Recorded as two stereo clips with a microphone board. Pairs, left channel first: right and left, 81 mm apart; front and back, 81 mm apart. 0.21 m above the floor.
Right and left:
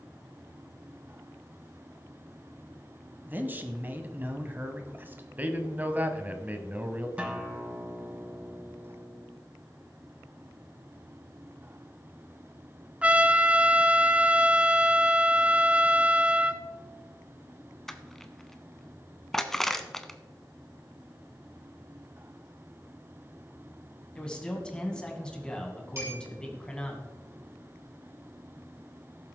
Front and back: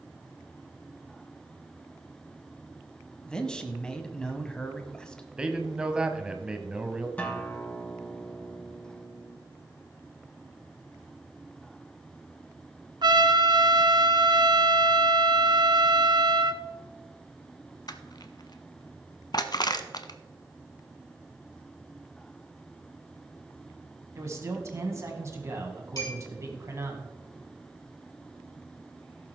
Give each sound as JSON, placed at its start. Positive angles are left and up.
{"t": 3.3, "sound": "a man speaking", "azimuth_deg": 70, "distance_m": 1.0}
{"t": 5.4, "sound": "a man speaking", "azimuth_deg": 120, "distance_m": 1.0}
{"t": 7.2, "sound": "a guitar", "azimuth_deg": 40, "distance_m": 1.7}
{"t": 13.0, "sound": "a trumpet", "azimuth_deg": 165, "distance_m": 0.7}
{"t": 17.9, "sound": "crushing", "azimuth_deg": -5, "distance_m": 0.7}
{"t": 24.1, "sound": "a man speaking", "azimuth_deg": -160, "distance_m": 2.0}
{"t": 26.0, "sound": "a clink", "azimuth_deg": 40, "distance_m": 3.5}